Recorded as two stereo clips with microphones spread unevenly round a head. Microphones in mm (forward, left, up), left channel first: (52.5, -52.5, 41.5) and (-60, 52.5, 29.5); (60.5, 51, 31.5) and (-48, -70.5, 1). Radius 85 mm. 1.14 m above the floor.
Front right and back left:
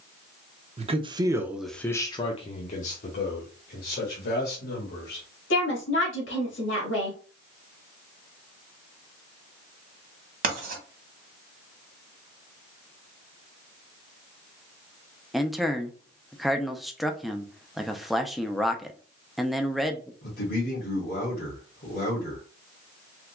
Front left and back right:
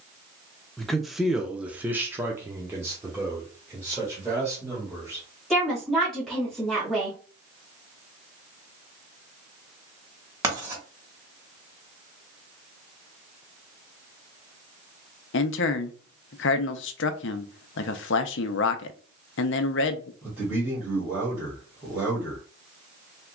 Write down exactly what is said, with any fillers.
We could feel the fish striking against the boat in such vast numbers. There must not do penance in that way. In turn, the cardinal struck him like a flashing rocket, and then read. But the beating grew louder, louder.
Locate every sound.
0.8 s a man speaking: 145° left, 0.7 m; by 5.3 s 60° right, 2 m
5.5 s a woman speaking: 40° right, 1.6 m
10.4 s writing: 160° left, 1.6 m
15.3 s a man speaking: 50° left, 0.5 m
20.2 s a man speaking: 55° right, 1.5 m